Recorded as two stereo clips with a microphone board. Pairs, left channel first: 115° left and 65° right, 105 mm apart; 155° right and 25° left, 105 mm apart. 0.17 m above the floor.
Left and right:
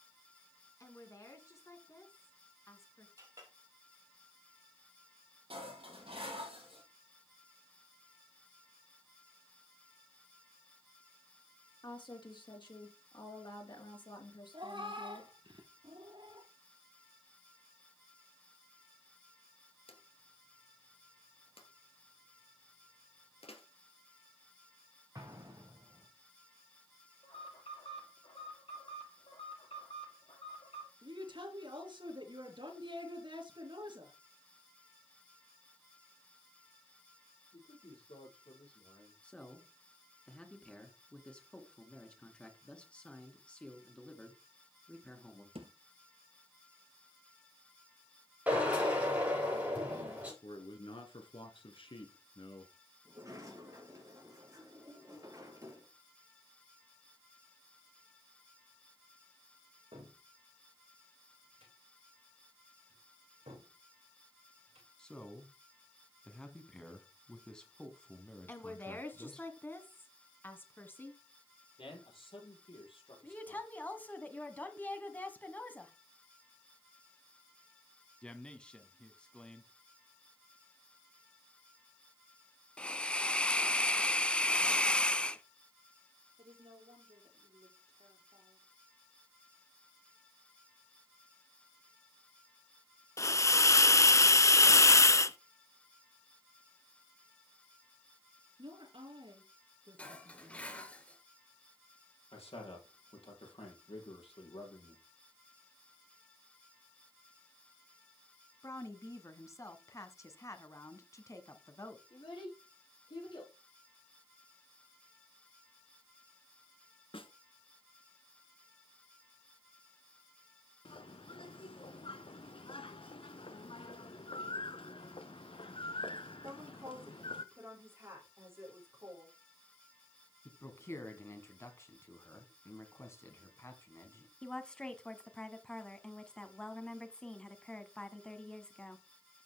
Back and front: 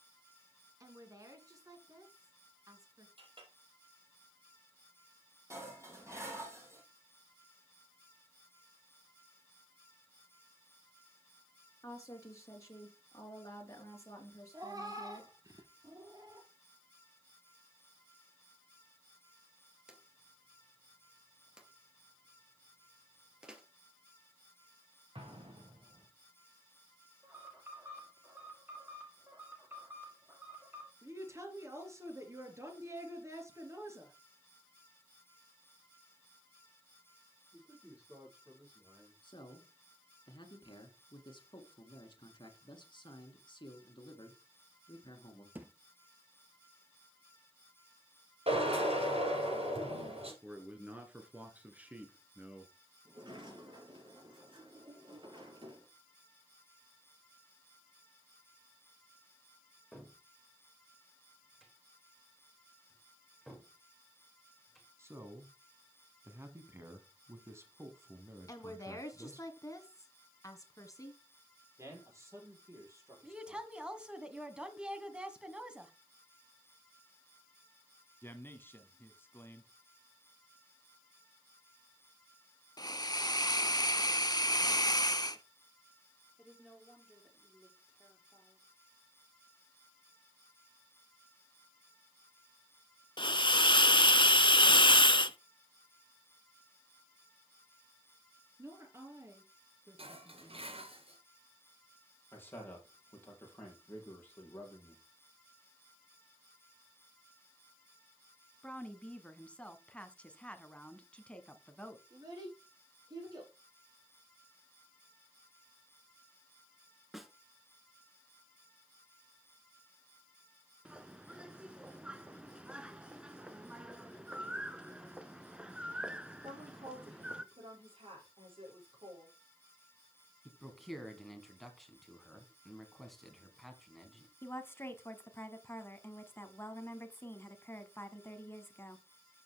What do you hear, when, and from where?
0.8 s a woman speaking: 65° left, 2 m
3.2 s a clink: 10° right, 3.5 m
5.5 s dishes clattering: 40° right, 5 m
11.8 s a woman speaking: 145° left, 3.5 m
14.5 s a cat meowing: 30° right, 1.6 m
19.9 s a drawer: 105° left, 2 m
25.1 s an explosion: 10° right, 4.5 m
27.2 s an alarm: 95° left, 7.5 m
31.0 s a woman speaking: 35° right, 3.5 m
37.5 s a man speaking: 100° left, 6 m
39.2 s a man speaking: 170° right, 2 m
45.5 s a thud: 50° right, 1.4 m
48.5 s a drill: 10° left, 6.5 m
50.4 s a man speaking: 95° left, 2 m
53.0 s a sliding door: 10° right, 4 m
59.9 s a cupboard door: 65° right, 4.5 m
65.0 s a man speaking: 40° left, 1.3 m
68.5 s a woman speaking: 170° left, 1.6 m
71.8 s a man speaking: 85° left, 6 m
73.2 s a woman speaking: 85° left, 1.4 m
78.2 s a man speaking: 175° left, 1.2 m
82.8 s a hiss: 175° right, 0.6 m
86.4 s a woman speaking: 55° right, 5 m
93.2 s a hiss: 170° left, 0.5 m
98.6 s a woman speaking: 35° right, 3.5 m
100.0 s dishes clattering: 35° left, 2 m
102.3 s a man speaking: 135° left, 4.5 m
108.6 s a woman speaking: 135° left, 1.2 m
112.1 s a child speaking: 75° left, 5.5 m
117.1 s a snare drum: 110° left, 1.2 m
120.8 s a bird: 100° left, 0.7 m
126.4 s a woman speaking: straight ahead, 6 m
130.4 s a man speaking: 115° left, 1.6 m
134.4 s a woman speaking: straight behind, 1.1 m